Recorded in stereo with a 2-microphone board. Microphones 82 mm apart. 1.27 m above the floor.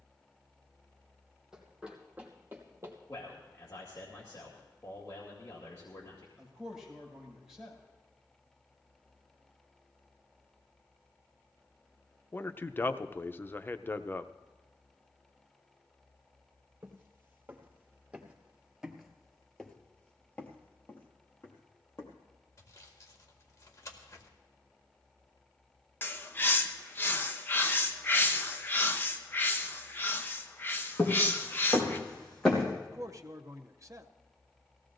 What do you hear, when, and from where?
1.5 s running footsteps: 10° right (ahead or behind), 3 m; by 3.0 s 35° right (ahead or behind), 2.5 m
3.1 s a man speaking: 35° left (ahead or behind), 2.5 m
6.4 s a man speaking: 5° right (ahead or behind), 5.5 m
12.3 s a man speaking: 25° left (ahead or behind), 0.6 m
16.8 s footsteps: 25° right (ahead or behind), 1.8 m; by 22.1 s 30° left (ahead or behind), 2 m
22.6 s sawing: 40° left (ahead or behind), 1.8 m
26.0 s a bird: 25° left (ahead or behind), 0.9 m
31.0 s footsteps: 20° left (ahead or behind), 4 m; by 32.6 s 10° left (ahead or behind), 4 m
32.8 s a man speaking: 40° right (ahead or behind), 0.7 m